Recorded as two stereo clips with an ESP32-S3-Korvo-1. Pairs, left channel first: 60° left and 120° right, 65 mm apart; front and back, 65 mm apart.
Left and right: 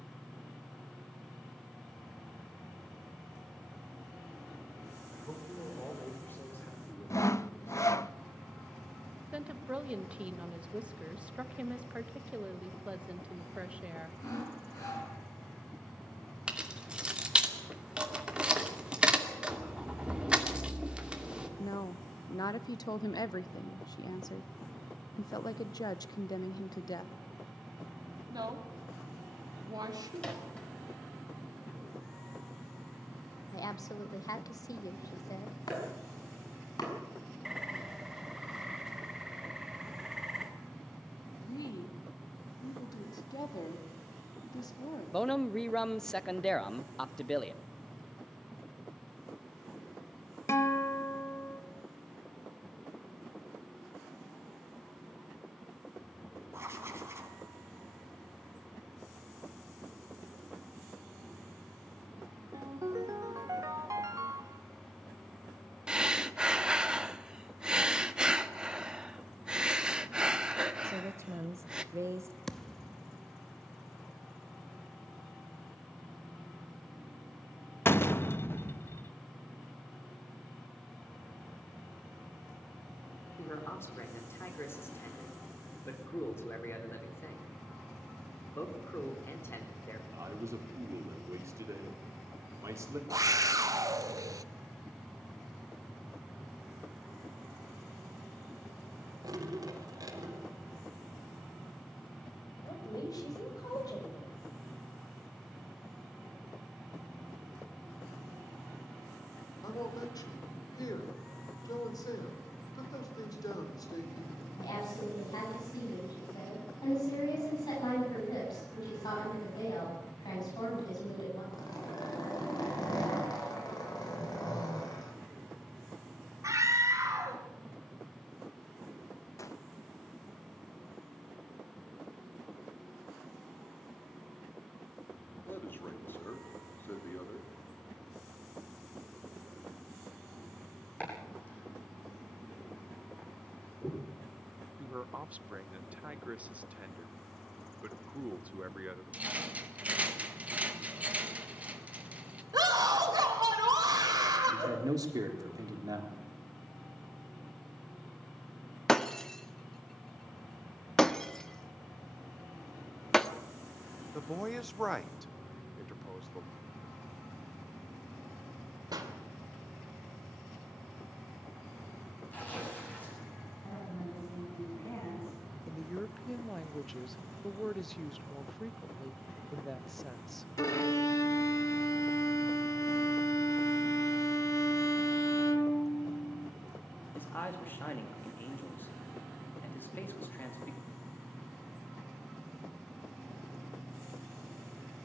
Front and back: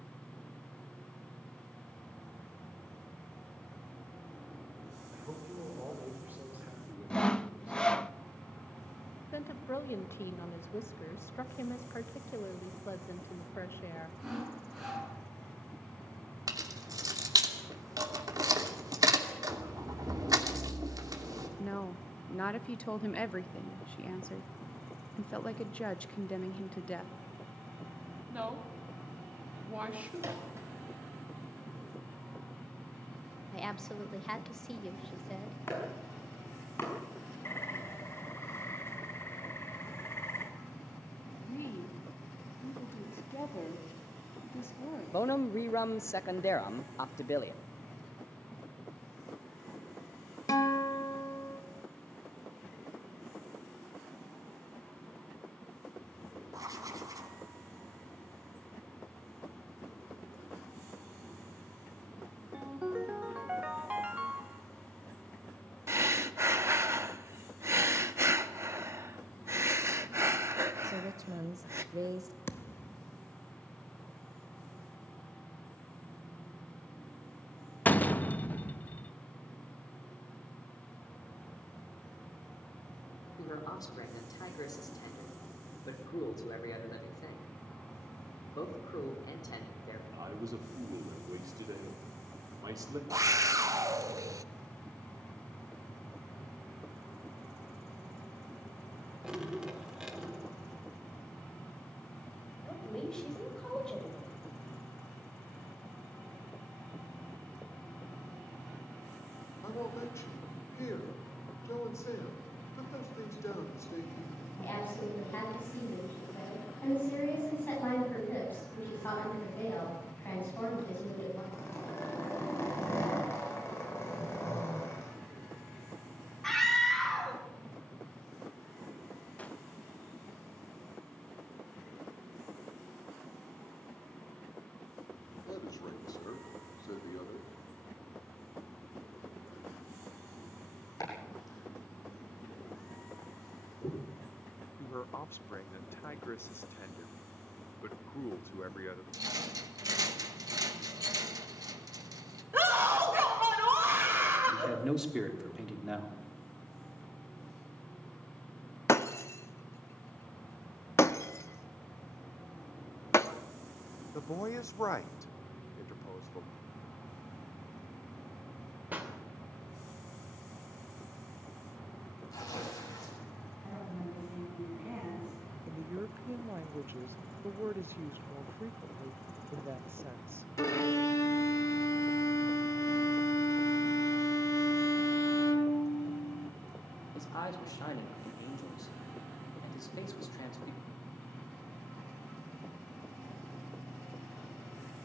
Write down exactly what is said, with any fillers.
The scent of brilliantine on his whiskers struck him as particularly pleasant in the fresh air. No, not if you told him everything, she answered, and felt like a judge condemning him to death. No. Why should I? I absolutely had to see you, she said. We, we will do it together. This work. Bonum rerum secundarum optabilium. Returns raised. To her offspring, a tigress is tender, but cruel to every other living thing. Both cruel and tender, therefore. I was a fool that wasted ale. My slip. She's in college anymore. I won't let you. Here, Joe and Sam, put those things down and stay here. I absolutely had to see you, she said. And the seriously set line of her lips, when she saw under the veil, transformed his mood at once. Her offspring, a tigress is tender, but cruel to every other. He had no spirit for painting now. The boy is right, interposed the European languages, the word is used more frequently in that sense. His eyes were shining like an angel's, and his face was transfigured.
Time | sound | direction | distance
5.1 | a man speaking | 125° left | 5.5 m
7.1 | sawing | 70° left | 0.6 m
9.3 | a woman speaking | 50° right | 1.2 m
14.2 | sawing | 95° left | 8 m
16.5 | keys jangling | 165° left | 2.5 m
21.6 | a woman speaking | 70° left | 0.7 m
28.3 | a woman speaking | 110° right | 3 m
30.1 | a microwave | 135° left | 5 m
33.5 | a woman speaking | 85° left | 1.2 m
35.7 | chopping | 50° left | 6.5 m
37.5 | a bird | 35° right | 1.7 m
41.4 | a woman speaking | 50° left | 2.5 m
45.1 | a man speaking | 20° right | 0.6 m
50.5 | a guitar | 15° left | 1.8 m
56.5 | writing | 165° right | 3 m
62.5 | a ringtone | 115° right | 1.3 m
65.9 | breathing | 170° left | 0.9 m
70.8 | a woman speaking | 165° right | 0.9 m
72.5 | a thud | 20° right | 0.8 m
77.8 | a door slam | 40° left | 0.6 m
83.4 | a man speaking | 10° left | 4 m
90.1 | a man speaking | 165° right | 4 m
93.1 | a scream | 150° right | 1.0 m
99.2 | dripping | 100° right | 4 m
102.7 | a woman speaking | 80° left | 6 m
109.6 | a man speaking | 40° left | 4.5 m
114.6 | a woman speaking | 60° left | 9.5 m
121.5 | a zipper | 45° left | 7 m
126.4 | a scream | 85° right | 4.5 m
129.4 | a gunshot | 60° left | 0.6 m
135.4 | a man speaking | 5° left | 2 m
141.0 | chopping | 5° right | 10 m
144.8 | a man speaking | 50° right | 0.6 m
149.1 | a rattle | 170° left | 1.7 m
152.5 | a scream | 130° right | 4.5 m
154.5 | a man speaking | 100° right | 4 m
158.9 | breaking glass | 20° right | 0.9 m
164.1 | a man speaking | 25° right | 0.7 m
168.9 | a pop | 115° right | 3 m
172.3 | tearing paper | 5° right | 9 m
173.6 | a woman speaking | 110° left | 9 m
175.7 | a woman speaking | 145° left | 0.5 m
180.6 | a violin | 30° left | 1.9 m
187.2 | a man speaking | straight ahead | 3 m